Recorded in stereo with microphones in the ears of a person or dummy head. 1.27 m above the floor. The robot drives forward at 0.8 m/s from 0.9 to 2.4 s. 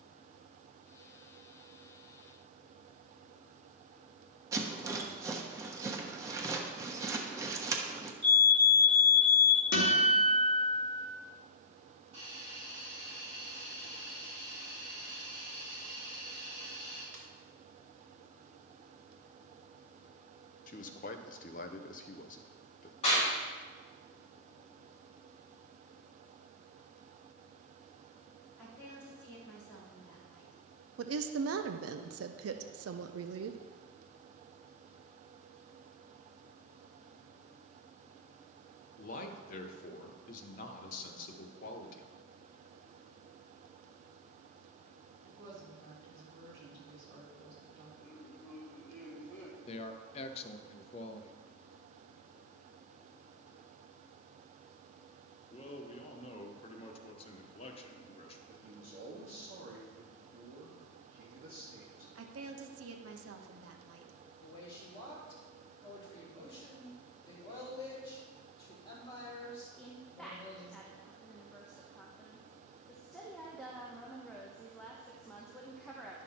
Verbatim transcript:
She was quite as delighted as he was. I failed to see it myself in that light. What is the matter, Ben? Said Pitt, somewhat relieved. Light, therefore, is not a sensible quality. It was, in fact, his version to these articles of document. They are excellent in quality. Well, we all know pretty much what's in the collection, Gresham. He was always sorry for the poor king of the state. I failed to see it myself in that light. The way she walked, poetry in motion, the oil witch, two empires. In fact, had it happen in bursts of confidence. The study I've done on Roman roads these last six months wouldn't cover up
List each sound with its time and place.
4.5 s a rattle: 20° right (ahead or behind), 1.2 m
8.2 s a fire alarm: 5° left (ahead or behind), 1.4 m
9.7 s a guitar: 60° left (ahead or behind), 2 m
12.1 s a hiss: 40° right (ahead or behind), 3.5 m
17.1 s a ringtone: 60° right (ahead or behind), 1.8 m
20.7 s a man speaking: 40° left (ahead or behind), 0.6 m
23.0 s a clap: 35° left (ahead or behind), 3.5 m
28.6 s a woman speaking: 5° left (ahead or behind), 3.5 m
31.0 s a woman speaking: 70° right (ahead or behind), 0.6 m
39.0 s a man speaking: 50° left (ahead or behind), 1.1 m
45.2 s a woman speaking: 60° right (ahead or behind), 3.5 m
48.0 s a man speaking: 10° left (ahead or behind), 1.5 m
49.7 s a man speaking: 35° left (ahead or behind), 0.7 m
55.5 s a man speaking: 35° left (ahead or behind), 1.1 m
58.5 s a man speaking: 45° right (ahead or behind), 2.5 m
62.1 s a woman speaking: 80° right, 1.2 m
64.4 s a woman speaking: 25° left (ahead or behind), 3.5 m
69.8 s a woman speaking: centre (ahead or behind), 1.0 m